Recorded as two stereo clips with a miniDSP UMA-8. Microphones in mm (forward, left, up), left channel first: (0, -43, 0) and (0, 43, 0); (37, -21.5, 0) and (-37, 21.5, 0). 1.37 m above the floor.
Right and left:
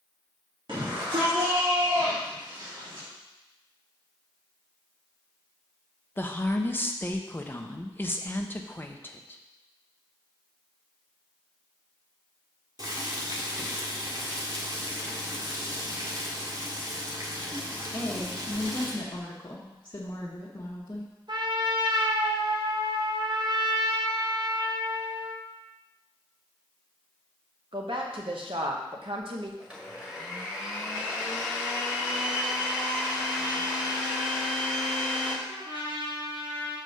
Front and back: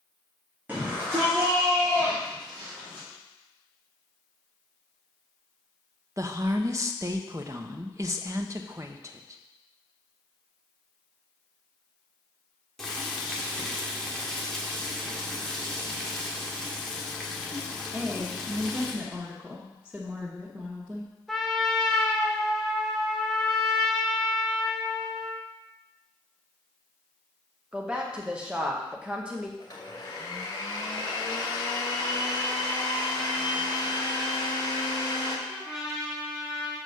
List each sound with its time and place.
0.7 s a shout: 80° left, 3 m; by 3.1 s 105° left, 4 m
6.2 s a woman speaking: 155° right, 0.8 m
12.8 s boiling: 55° left, 1.7 m
17.9 s a woman speaking: 135° right, 1.1 m
21.3 s a trumpet: 60° left, 1.1 m
27.7 s a woman speaking: 70° left, 1.1 m
29.6 s a blender: 10° left, 2.5 m
35.5 s a trumpet: 65° left, 5 m